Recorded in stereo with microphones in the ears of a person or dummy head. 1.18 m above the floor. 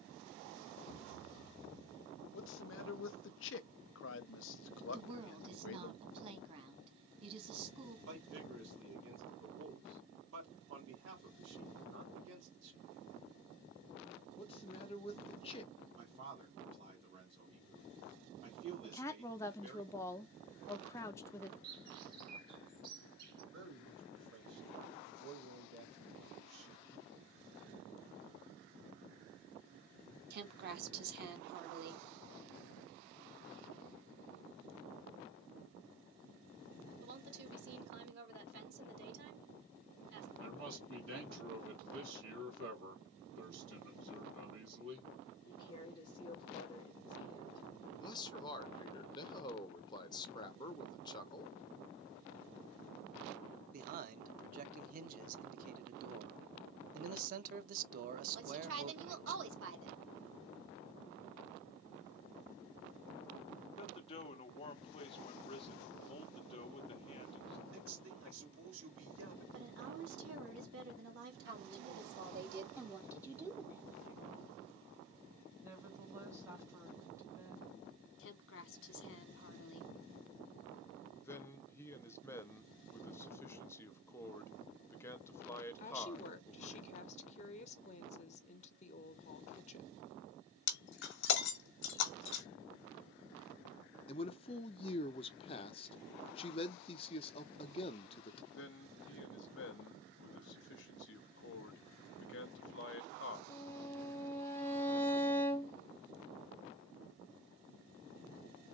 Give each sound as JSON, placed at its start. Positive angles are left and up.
{"t": 0.8, "sound": "a thud", "side_deg": -75, "distance_m": 2.5}
{"t": 2.3, "sound": "a man speaking", "side_deg": 70, "distance_m": 0.7}
{"t": 4.9, "sound": "a woman speaking", "side_deg": -35, "distance_m": 1.0}
{"t": 8.1, "sound": "a man speaking", "side_deg": -80, "distance_m": 1.8}
{"t": 14.4, "sound": "a man speaking", "side_deg": 25, "distance_m": 0.7}
{"t": 16.0, "sound": "a man speaking", "side_deg": -30, "distance_m": 0.9}
{"t": 18.8, "sound": "a woman speaking", "side_deg": 20, "distance_m": 0.5}
{"t": 21.6, "sound": "a bird", "side_deg": -50, "distance_m": 2.5}
{"t": 23.5, "sound": "a man speaking", "side_deg": -70, "distance_m": 2.5}
{"t": 30.3, "sound": "a woman speaking", "side_deg": -60, "distance_m": 1.1}
{"t": 37.0, "sound": "a woman speaking", "side_deg": -65, "distance_m": 1.5}
{"t": 40.4, "sound": "a man speaking", "side_deg": -70, "distance_m": 1.8}
{"t": 45.5, "sound": "a woman speaking", "side_deg": 25, "distance_m": 1.1}
{"t": 48.0, "sound": "a man speaking", "side_deg": 20, "distance_m": 0.7}
{"t": 53.7, "sound": "a man speaking", "side_deg": -50, "distance_m": 0.5}
{"t": 58.3, "sound": "a woman speaking", "side_deg": -75, "distance_m": 1.3}
{"t": 63.8, "sound": "a man speaking", "side_deg": 35, "distance_m": 0.9}
{"t": 67.7, "sound": "a man speaking", "side_deg": -80, "distance_m": 2.5}
{"t": 69.5, "sound": "a woman speaking", "side_deg": -75, "distance_m": 1.8}
{"t": 71.5, "sound": "a woman speaking", "side_deg": -70, "distance_m": 2.0}
{"t": 72.8, "sound": "a woman speaking", "side_deg": -10, "distance_m": 0.5}
{"t": 75.6, "sound": "a woman speaking", "side_deg": -10, "distance_m": 1.2}
{"t": 78.2, "sound": "a woman speaking", "side_deg": 65, "distance_m": 1.0}
{"t": 81.2, "sound": "a man speaking", "side_deg": 10, "distance_m": 0.5}
{"t": 85.8, "sound": "a woman speaking", "side_deg": 35, "distance_m": 0.6}
{"t": 90.7, "sound": "breaking glass", "side_deg": 70, "distance_m": 1.1}
{"t": 94.1, "sound": "a man speaking", "side_deg": 30, "distance_m": 0.6}
{"t": 98.5, "sound": "a man speaking", "side_deg": 60, "distance_m": 0.8}
{"t": 103.5, "sound": "a violin", "side_deg": 15, "distance_m": 0.5}